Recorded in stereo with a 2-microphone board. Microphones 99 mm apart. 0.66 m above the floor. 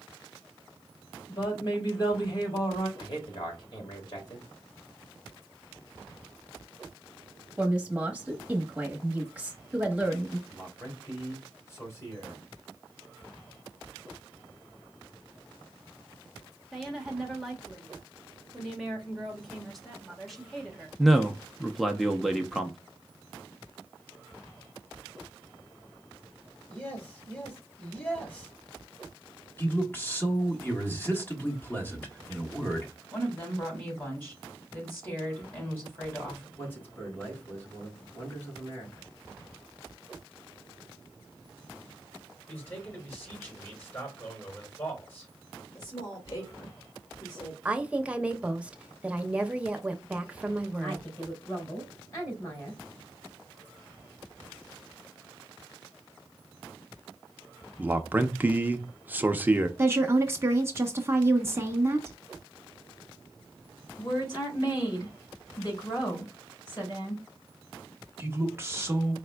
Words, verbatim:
But maybe they'll behave alright. Hit the dark. Aim rejected. For Miss Marston, inquired Mukes, who had learned. L'apprenti sorcier. Diana had never liked Lydia. When the American girl became her stepmother, she hated her. No, replied the old lady promptly. Yes, yes, yes. He looked so irresistibly pleasant, in a word. One of them brought me a bunch, then stared and was afraid to offer. Once its bird life was one of the wonders of America. He's taken to beseeching me to stop going over the falls. A small paper, he said. I think I may boast that I never yet went back from my word. I think he would grumble and admire. L'apprenti sorcier. Does your own experience justify you in saying that? Words aren't made, they grow, said Anne. He looked so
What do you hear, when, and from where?
1.3 s a woman speaking: 45° left (ahead or behind), 3.5 m
3.0 s a man speaking: 45° left (ahead or behind), 1.6 m
7.6 s a woman speaking: 15° right (ahead or behind), 1.1 m
10.5 s a man speaking: 30° left (ahead or behind), 2.5 m
16.7 s a woman speaking: centre (ahead or behind), 1.3 m
21.0 s a man speaking: centre (ahead or behind), 0.5 m
26.7 s a man speaking: 15° left (ahead or behind), 2 m
29.6 s a man speaking: 20° left (ahead or behind), 1.5 m
33.1 s a woman speaking: 20° left (ahead or behind), 3 m
36.6 s a man speaking: 25° left (ahead or behind), 3.5 m
42.5 s a man speaking: 25° left (ahead or behind), 4 m
45.8 s a woman speaking: 45° left (ahead or behind), 1.7 m
47.6 s a woman speaking: 15° right (ahead or behind), 0.6 m
50.8 s a woman speaking: 30° left (ahead or behind), 3 m
57.8 s a man speaking: 20° right (ahead or behind), 0.5 m
59.8 s a woman speaking: 25° right (ahead or behind), 1.0 m
64.0 s a woman speaking: 45° left (ahead or behind), 3.5 m
68.2 s a man speaking: 25° right (ahead or behind), 1.0 m